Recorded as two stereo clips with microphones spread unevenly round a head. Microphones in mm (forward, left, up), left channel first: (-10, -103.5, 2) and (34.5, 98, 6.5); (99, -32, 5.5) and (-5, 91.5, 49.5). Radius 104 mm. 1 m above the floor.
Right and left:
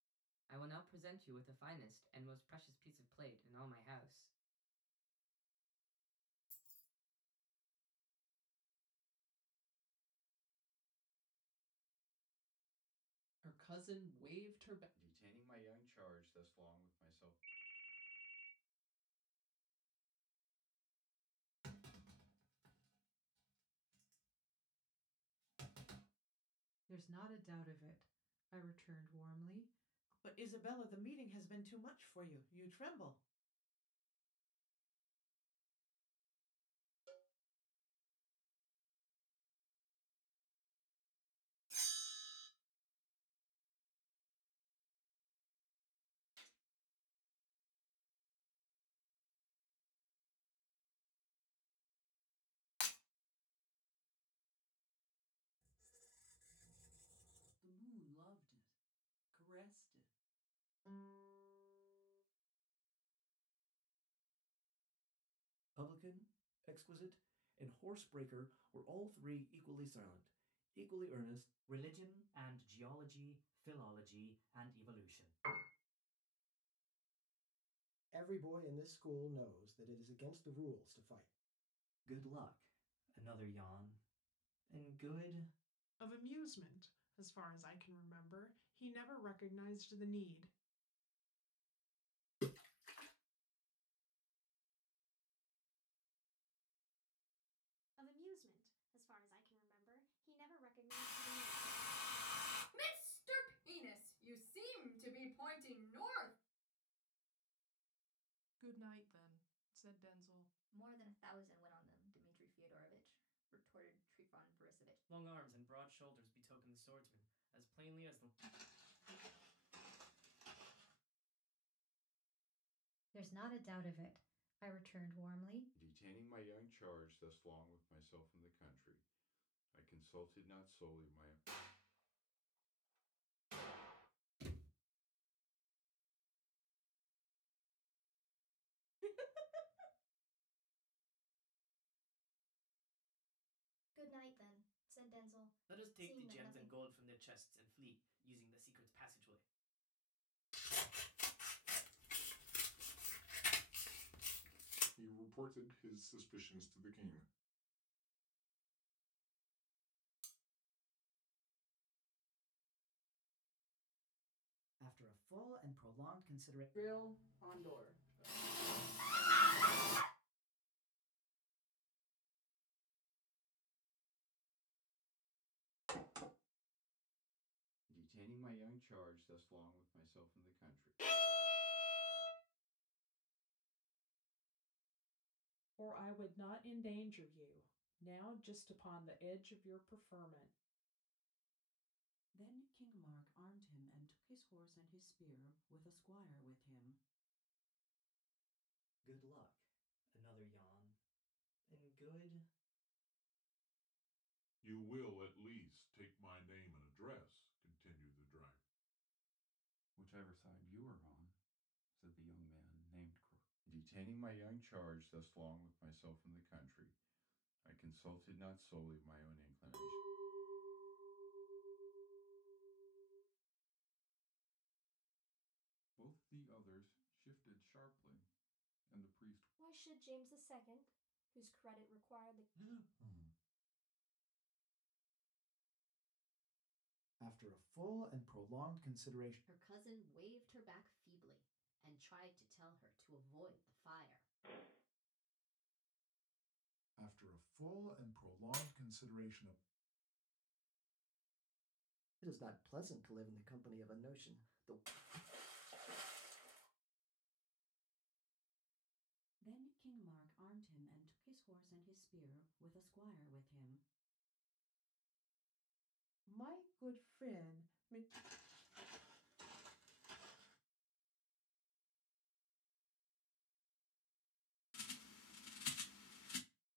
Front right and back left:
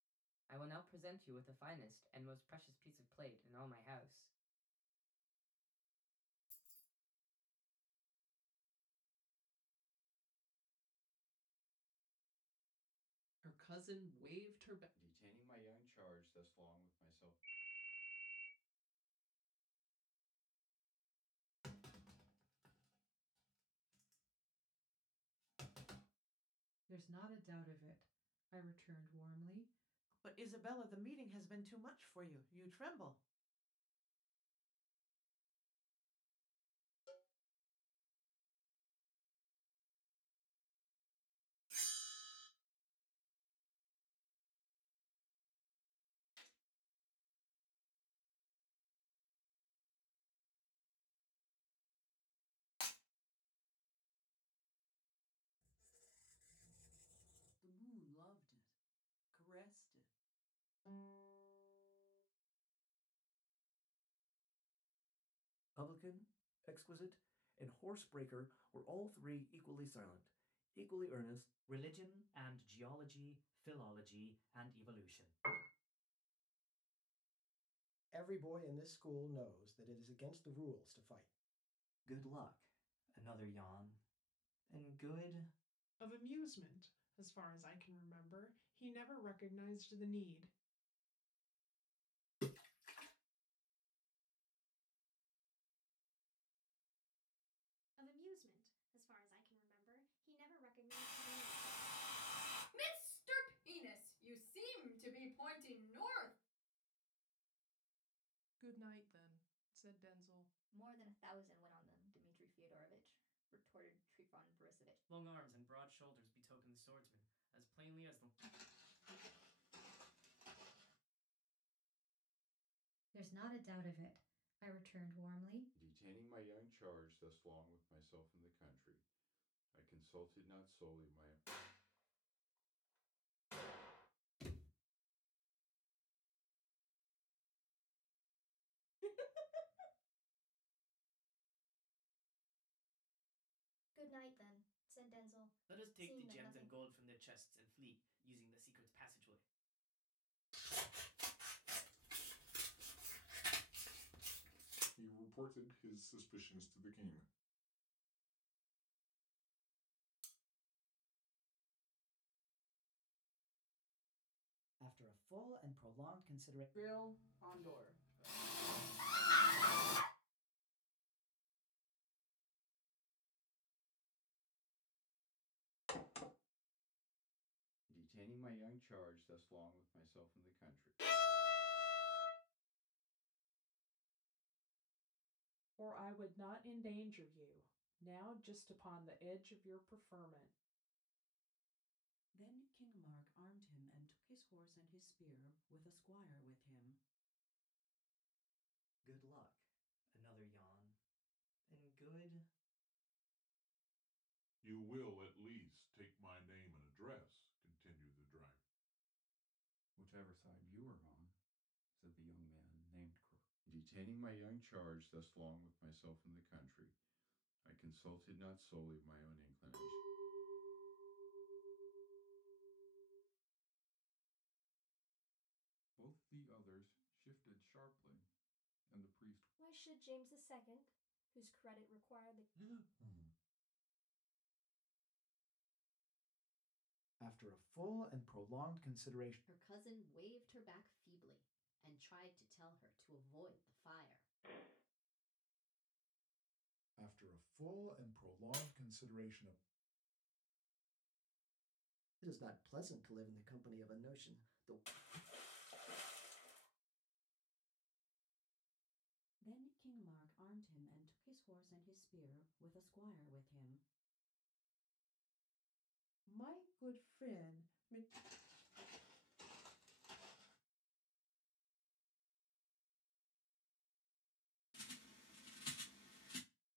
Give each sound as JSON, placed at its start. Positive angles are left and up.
{"t": 0.5, "sound": "a man speaking", "azimuth_deg": 45, "distance_m": 1.1}
{"t": 6.5, "sound": "keys jangling", "azimuth_deg": -40, "distance_m": 1.5}
{"t": 13.4, "sound": "a woman speaking", "azimuth_deg": 145, "distance_m": 0.8}
{"t": 14.9, "sound": "a man speaking", "azimuth_deg": -10, "distance_m": 1.4}
{"t": 17.4, "sound": "a ringtone", "azimuth_deg": 65, "distance_m": 1.0}
{"t": 21.6, "sound": "a clunk", "azimuth_deg": 40, "distance_m": 1.0}
{"t": 26.9, "sound": "a woman speaking", "azimuth_deg": 165, "distance_m": 0.5}
{"t": 30.2, "sound": "a woman speaking", "azimuth_deg": -120, "distance_m": 0.5}
{"t": 37.1, "sound": "a cowbell", "azimuth_deg": 15, "distance_m": 0.7}
{"t": 41.7, "sound": "a bell", "azimuth_deg": 150, "distance_m": 0.7}
{"t": 46.4, "sound": "a gunshot", "azimuth_deg": 5, "distance_m": 1.6}
{"t": 52.8, "sound": "breaking glass", "azimuth_deg": -125, "distance_m": 0.5}
{"t": 55.6, "sound": "a squeak", "azimuth_deg": -15, "distance_m": 1.2}
{"t": 57.6, "sound": "a woman speaking", "azimuth_deg": 10, "distance_m": 1.1}
{"t": 60.9, "sound": "a guitar", "azimuth_deg": 0, "distance_m": 1.3}
{"t": 65.8, "sound": "a man speaking", "azimuth_deg": 20, "distance_m": 0.7}
{"t": 71.7, "sound": "a man speaking", "azimuth_deg": 10, "distance_m": 0.8}
{"t": 75.4, "sound": "a piano", "azimuth_deg": 50, "distance_m": 1.0}
{"t": 78.1, "sound": "a man speaking", "azimuth_deg": 25, "distance_m": 1.0}
{"t": 82.1, "sound": "a man speaking", "azimuth_deg": 20, "distance_m": 1.7}
{"t": 86.0, "sound": "a woman speaking", "azimuth_deg": -80, "distance_m": 0.6}
{"t": 92.4, "sound": "a splash", "azimuth_deg": -55, "distance_m": 1.1}
{"t": 98.0, "sound": "a woman speaking", "azimuth_deg": 150, "distance_m": 0.7}
{"t": 100.9, "sound": "a hair dryer", "azimuth_deg": -110, "distance_m": 0.9}
{"t": 102.7, "sound": "a shout", "azimuth_deg": -25, "distance_m": 1.3}
{"t": 108.6, "sound": "a woman speaking", "azimuth_deg": 95, "distance_m": 0.5}
{"t": 110.7, "sound": "a woman speaking", "azimuth_deg": 75, "distance_m": 0.8}
{"t": 115.1, "sound": "a man speaking", "azimuth_deg": 125, "distance_m": 0.8}
{"t": 118.4, "sound": "footsteps", "azimuth_deg": -40, "distance_m": 1.8}
{"t": 123.1, "sound": "a woman speaking", "azimuth_deg": 175, "distance_m": 0.6}
{"t": 125.8, "sound": "a man speaking", "azimuth_deg": -155, "distance_m": 0.7}
{"t": 131.5, "sound": "a gunshot", "azimuth_deg": 35, "distance_m": 1.2}
{"t": 134.4, "sound": "a thud", "azimuth_deg": 45, "distance_m": 0.8}
{"t": 139.0, "sound": "a giggle", "azimuth_deg": -10, "distance_m": 0.8}
{"t": 143.9, "sound": "a woman speaking", "azimuth_deg": 15, "distance_m": 1.5}
{"t": 145.7, "sound": "a man speaking", "azimuth_deg": 100, "distance_m": 0.9}
{"t": 150.5, "sound": "scissors", "azimuth_deg": -160, "distance_m": 0.6}
{"t": 155.0, "sound": "a man speaking", "azimuth_deg": -5, "distance_m": 1.1}
{"t": 160.2, "sound": "cutlery clinking", "azimuth_deg": 120, "distance_m": 0.8}
{"t": 164.8, "sound": "a man speaking", "azimuth_deg": 70, "distance_m": 0.8}
{"t": 166.8, "sound": "a drill", "azimuth_deg": -55, "distance_m": 1.0}
{"t": 169.0, "sound": "a scream", "azimuth_deg": -35, "distance_m": 0.7}
{"t": 175.9, "sound": "a crack", "azimuth_deg": 10, "distance_m": 0.8}
{"t": 177.9, "sound": "a man speaking", "azimuth_deg": 15, "distance_m": 0.7}
{"t": 181.0, "sound": "a violin", "azimuth_deg": -45, "distance_m": 0.6}
{"t": 185.8, "sound": "a woman speaking", "azimuth_deg": -155, "distance_m": 0.9}
{"t": 192.3, "sound": "a woman speaking", "azimuth_deg": -35, "distance_m": 1.0}
{"t": 199.0, "sound": "a man speaking", "azimuth_deg": -45, "distance_m": 1.6}
{"t": 204.6, "sound": "a man speaking", "azimuth_deg": -130, "distance_m": 0.7}
{"t": 210.0, "sound": "a man speaking", "azimuth_deg": 170, "distance_m": 0.8}
{"t": 213.7, "sound": "a man speaking", "azimuth_deg": 155, "distance_m": 0.7}
{"t": 219.7, "sound": "a clink", "azimuth_deg": 140, "distance_m": 0.5}
{"t": 226.0, "sound": "a man speaking", "azimuth_deg": -50, "distance_m": 1.2}
{"t": 229.6, "sound": "a woman speaking", "azimuth_deg": 5, "distance_m": 1.1}
{"t": 232.6, "sound": "breathing", "azimuth_deg": 110, "distance_m": 1.1}
{"t": 237.2, "sound": "a man speaking", "azimuth_deg": 10, "distance_m": 0.8}
{"t": 239.5, "sound": "a woman speaking", "azimuth_deg": 5, "distance_m": 0.7}
{"t": 244.4, "sound": "a pop", "azimuth_deg": -30, "distance_m": 1.4}
{"t": 247.0, "sound": "a man speaking", "azimuth_deg": 85, "distance_m": 0.9}
{"t": 248.5, "sound": "breaking glass", "azimuth_deg": 150, "distance_m": 0.9}
{"t": 252.2, "sound": "a man speaking", "azimuth_deg": 160, "distance_m": 0.6}
{"t": 254.9, "sound": "a splash", "azimuth_deg": 5, "distance_m": 1.4}
{"t": 259.4, "sound": "a woman speaking", "azimuth_deg": -10, "distance_m": 0.7}
{"t": 266.3, "sound": "a woman speaking", "azimuth_deg": -15, "distance_m": 0.9}
{"t": 268.1, "sound": "footsteps", "azimuth_deg": -140, "distance_m": 1.0}
{"t": 274.7, "sound": "a bird", "azimuth_deg": -125, "distance_m": 0.5}